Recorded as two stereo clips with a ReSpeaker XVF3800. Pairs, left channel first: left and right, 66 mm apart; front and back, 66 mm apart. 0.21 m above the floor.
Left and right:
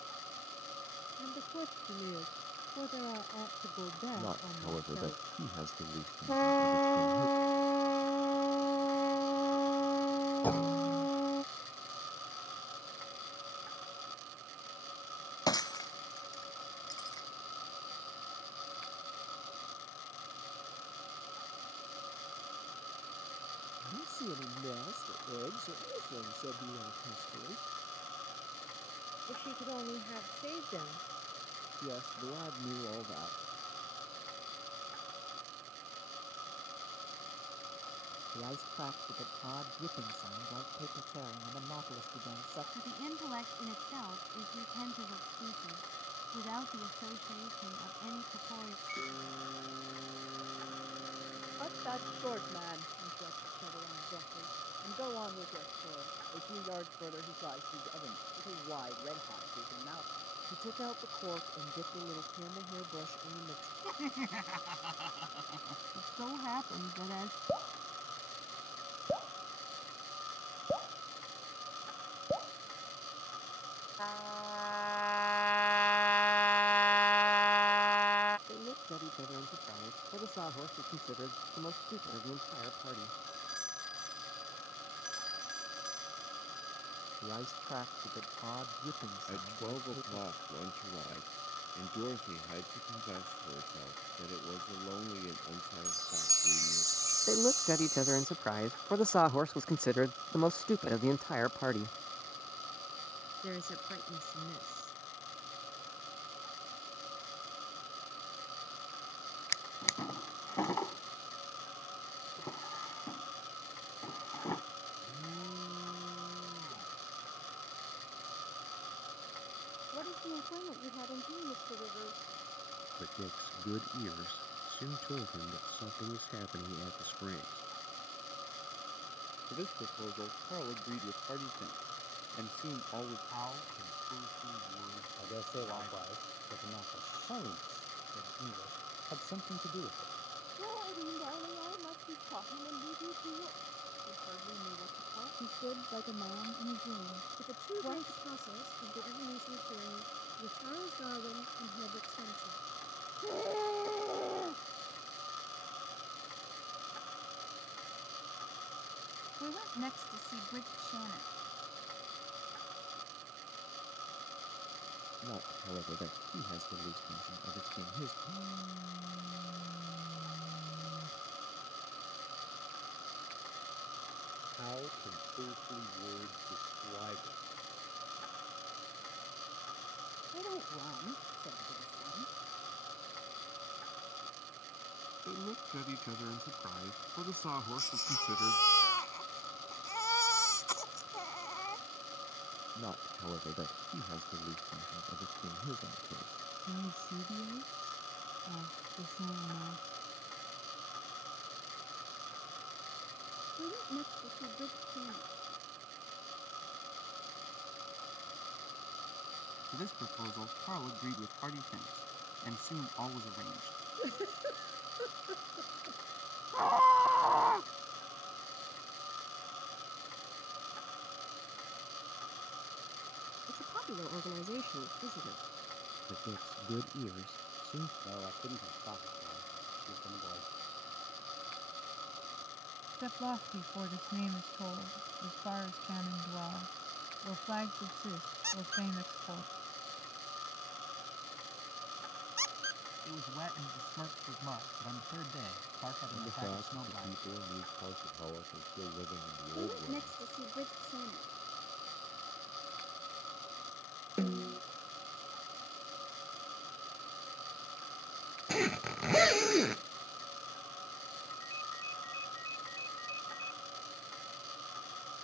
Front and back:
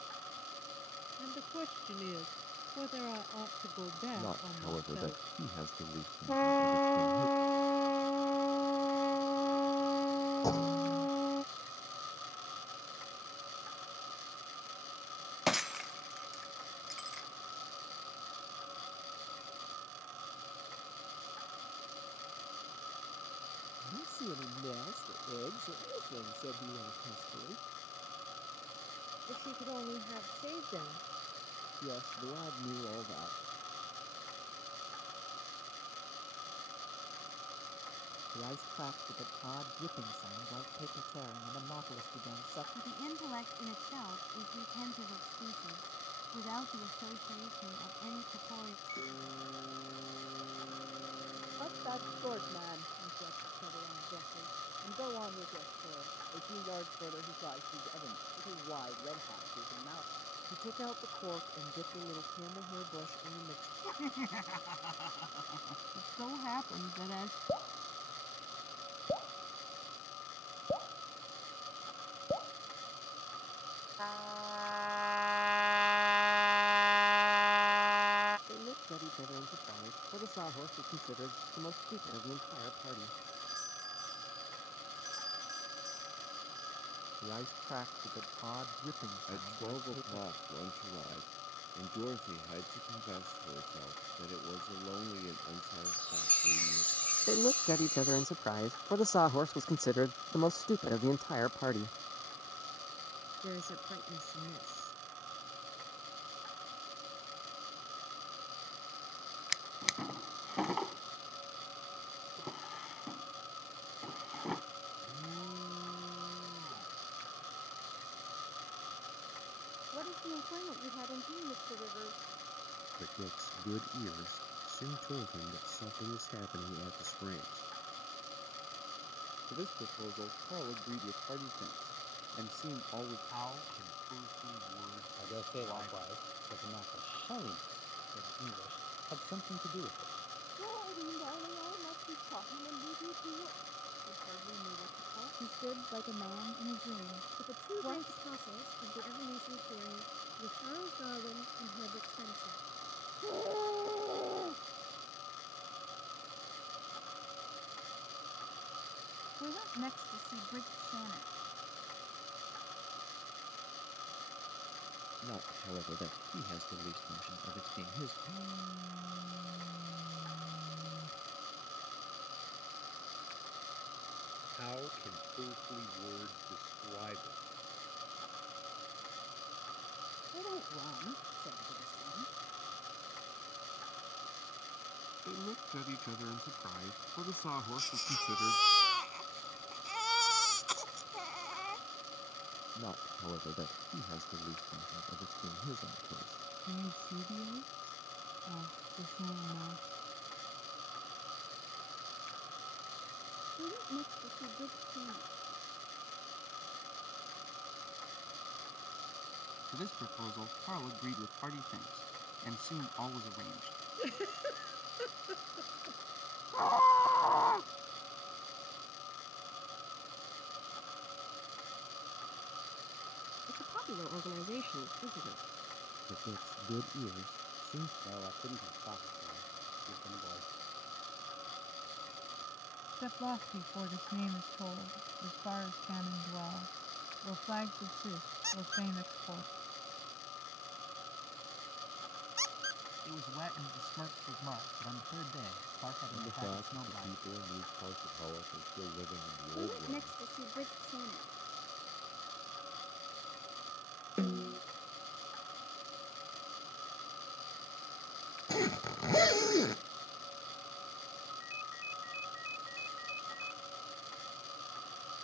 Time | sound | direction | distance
1.2 | a woman speaking | 105° left | ?
4.2 | a man speaking | 55° right | ?
6.3 | a trumpet | 50° left | ?
10.4 | a clunk | 25° left | ?
15.5 | breaking glass | 95° left | ?
23.8 | a man speaking | 55° right | ?
29.3 | a woman speaking | 145° left | ?
31.8 | a man speaking | 10° right | ?
38.3 | a man speaking | 45° right | ?
42.8 | a woman speaking | 35° right | ?
48.9 | a microwave | 5° left | ?
51.6 | a woman speaking | 160° right | ?
56.3 | a man speaking | 30° right | ?
60.5 | a woman speaking | 45° right | ?
63.8 | laughter | 20° right | ?
66.0 | a woman speaking | 60° right | ?
67.5 | dripping | 5° right | ?
74.0 | a trumpet | 115° left | ?
78.5 | a man speaking | 40° left | ?
83.3 | a doorbell | 170° right | ?
87.2 | a man speaking | 115° right | ?
89.3 | a man speaking | 35° left | ?
95.8 | a chime | 70° right | ?
97.3 | a man speaking | 15° left | ?
103.4 | a woman speaking | 165° right | ?
109.5 | a drawer | 95° left | ?
115.0 | an alarm | 90° right | ?
119.9 | a woman speaking | 110° left | ?
123.0 | a man speaking | 30° left | ?
129.5 | a man speaking | 155° left | ?
133.3 | a man speaking | 95° right | ?
135.2 | a man speaking | 65° left | ?
140.6 | a woman speaking | 25° right | ?
145.4 | a woman speaking | 85° left | ?
147.4 | a woman speaking | 55° left | ?
153.2 | a scream | 170° right | ?
159.4 | a woman speaking | 175° right | ?
165.2 | a man speaking | 105° right | ?
168.2 | a phone buzzing | 65° left | ?
174.6 | a man speaking | 95° right | ?
180.3 | a woman speaking | 30° left | ?
185.2 | a man speaking | 45° right | ?
187.8 | a baby crying | 90° left | ?
192.8 | a man speaking | 30° right | ?
196.6 | a woman speaking | 125° right | ?
203.6 | a woman speaking | 165° right | ?
209.7 | a man speaking | 65° left | ?
214.0 | a giggle | 85° right | ?
216.5 | a scream | 25° right | ?
223.5 | a woman speaking | 115° right | ?
226.1 | a man speaking | 165° left | ?
228.0 | a man speaking | 165° right | ?
233.0 | a woman speaking | 40° right | ?
238.4 | a squeak | 135° right | ?
243.1 | a man speaking | 85° right | ?
244.8 | a man speaking | 15° left | ?
246.1 | a man speaking | 55° left | ?
249.6 | a woman speaking | 55° right | ?
254.2 | a snare drum | 135° right | ?
258.5 | a zipper | 5° right | ?
261.3 | a ringtone | 125° left | ?